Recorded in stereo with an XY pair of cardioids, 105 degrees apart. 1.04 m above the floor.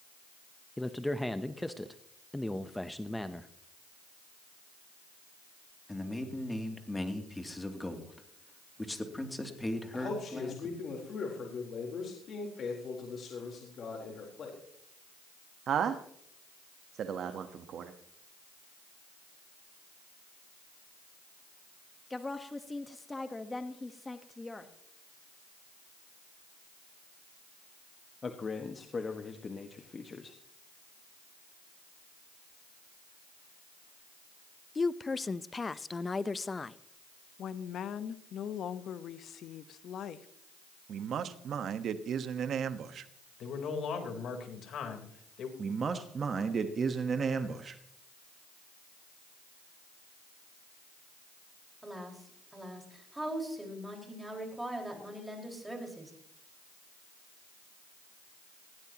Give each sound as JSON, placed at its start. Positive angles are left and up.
{"t": 0.8, "sound": "a man speaking", "azimuth_deg": 5, "distance_m": 0.8}
{"t": 5.9, "sound": "a man speaking", "azimuth_deg": 10, "distance_m": 2.5}
{"t": 9.9, "sound": "a man speaking", "azimuth_deg": 50, "distance_m": 4.0}
{"t": 15.7, "sound": "a man speaking", "azimuth_deg": -60, "distance_m": 1.2}
{"t": 22.1, "sound": "a woman speaking", "azimuth_deg": 15, "distance_m": 1.3}
{"t": 28.2, "sound": "a man speaking", "azimuth_deg": 30, "distance_m": 1.5}
{"t": 34.8, "sound": "a woman speaking", "azimuth_deg": 25, "distance_m": 0.8}
{"t": 37.4, "sound": "a woman speaking", "azimuth_deg": 60, "distance_m": 1.1}
{"t": 40.9, "sound": "a man speaking", "azimuth_deg": -60, "distance_m": 1.3}
{"t": 43.4, "sound": "a man speaking", "azimuth_deg": 65, "distance_m": 4.0}
{"t": 45.6, "sound": "a man speaking", "azimuth_deg": -40, "distance_m": 1.2}
{"t": 51.8, "sound": "a woman speaking", "azimuth_deg": -10, "distance_m": 5.0}